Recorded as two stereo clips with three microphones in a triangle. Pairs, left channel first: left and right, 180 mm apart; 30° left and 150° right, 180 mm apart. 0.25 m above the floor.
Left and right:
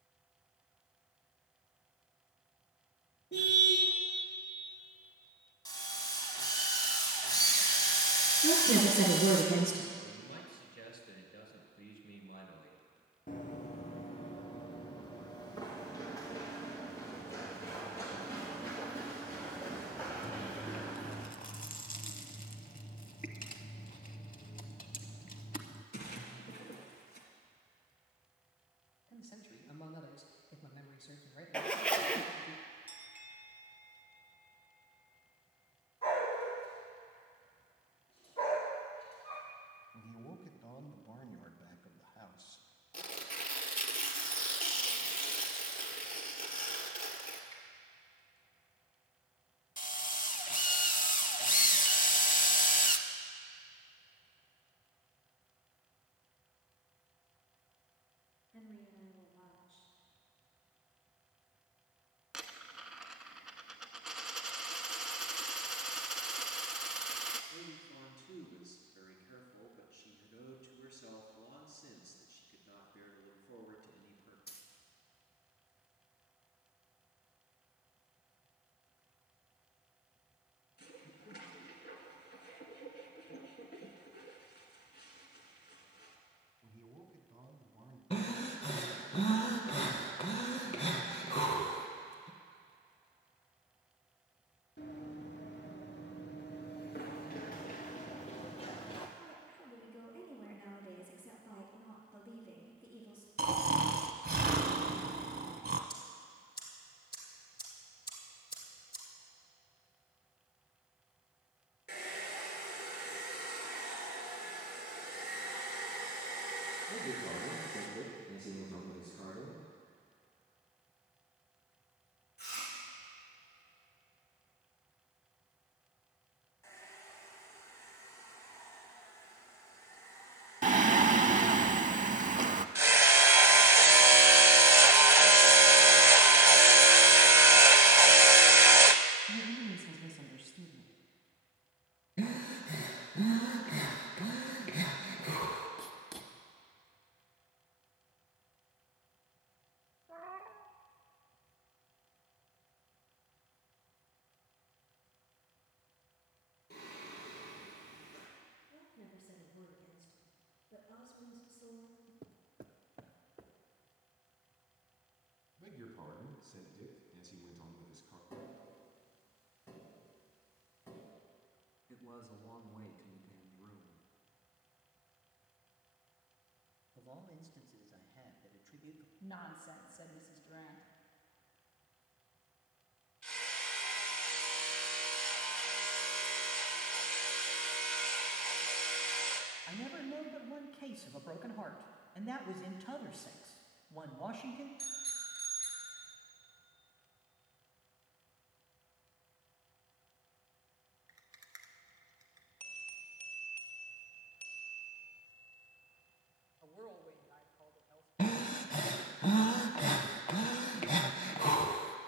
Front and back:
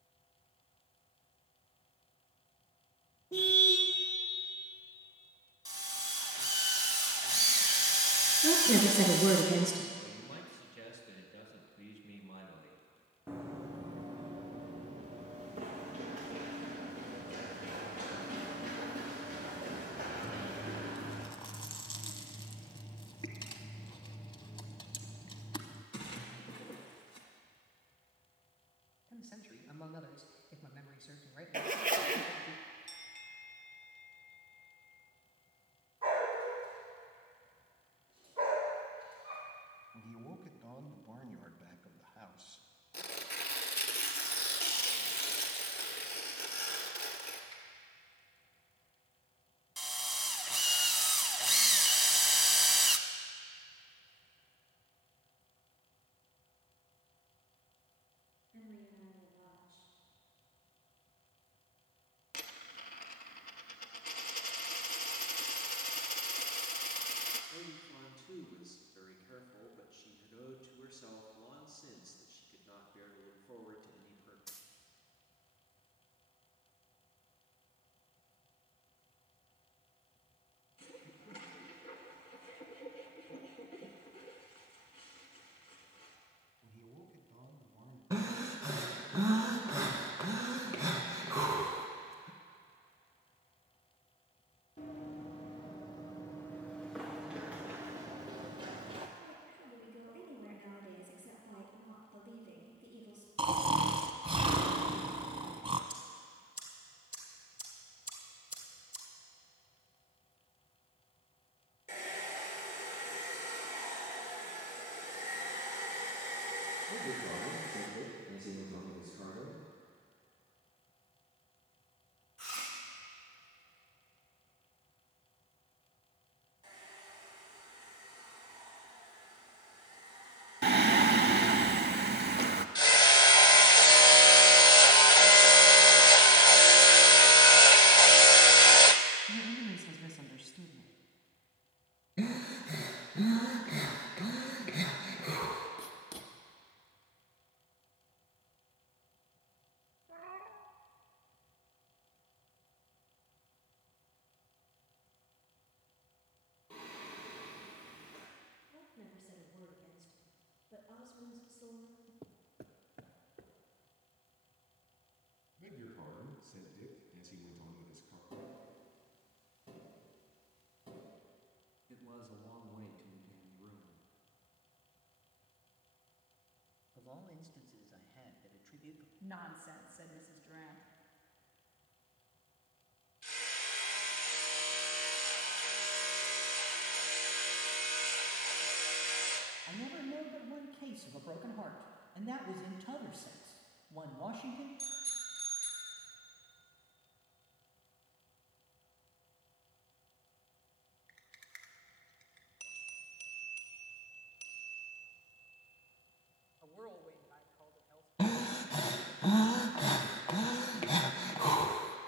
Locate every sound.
3.3 s a car horn: 105° left, 5.5 m
5.7 s a drill: 150° left, 2 m
8.4 s a woman speaking: 120° left, 3 m
10.0 s a man speaking: 70° left, 2.5 m
13.3 s running footsteps: 130° left, 1.0 m; by 21.2 s 170° left, 5.5 m
20.2 s chewing: 85° left, 0.7 m
25.9 s a splash: 85° left, 1.8 m
29.1 s a man speaking: 110° left, 1.1 m
31.5 s a zipper: 175° left, 1.1 m
32.9 s a bell: 165° right, 0.6 m
36.0 s a dog barking: 150° left, 3 m
39.9 s a man speaking: 130° left, 1.2 m
42.9 s tearing paper: 55° left, 1.4 m
47.5 s a finger snap: 155° left, 2 m
49.8 s a drill: 120° left, 0.6 m
58.5 s a woman speaking: straight behind, 4 m
62.3 s a dropped coin: 5° right, 0.9 m
67.5 s a man speaking: 95° left, 3 m
74.5 s a dropped coin: 120° left, 1.2 m
80.8 s dishes clattering: 85° left, 1.7 m
86.6 s a man speaking: 145° right, 1.6 m
88.1 s breathing: 140° left, 1.7 m
94.8 s running footsteps: 75° left, 1.8 m; by 99.1 s 150° left, 2 m
99.2 s a woman speaking: 170° left, 4.5 m
103.4 s snoring: 95° right, 1.1 m
105.9 s ticking: 70° left, 2 m
111.9 s a hair dryer: 70° left, 2 m
116.9 s a man speaking: 150° left, 4 m
122.4 s chewing: 115° left, 6.5 m
126.6 s a hair dryer: 160° left, 1.9 m
130.6 s singing: 135° right, 0.5 m
132.8 s hammering: 25° right, 0.5 m
139.3 s a woman speaking: 60° right, 1.5 m
142.2 s breathing: 55° left, 1.9 m
145.8 s writing: straight ahead, 1.2 m
150.1 s a cat meowing: 170° right, 0.5 m
156.7 s singing: 110° left, 3 m
158.7 s a woman speaking: 115° left, 4.5 m
162.2 s footsteps: 90° right, 0.7 m; by 163.5 s 160° right, 1.7 m
165.6 s a man speaking: 150° right, 2 m
168.3 s tapping: 165° left, 2 m
171.9 s a man speaking: 165° left, 2 m
176.9 s a man speaking: 50° right, 1.1 m
179.2 s a woman speaking: 140° left, 2.0 m
183.2 s hammering: 5° left, 1.5 m
189.7 s a man speaking: 175° left, 1.2 m
194.8 s a bicycle bell: 80° left, 3 m
201.1 s a rattle: 160° right, 1.1 m
202.6 s a bell: 15° left, 1.8 m
206.6 s a woman speaking: 50° right, 1.0 m
208.2 s breathing: 75° left, 0.7 m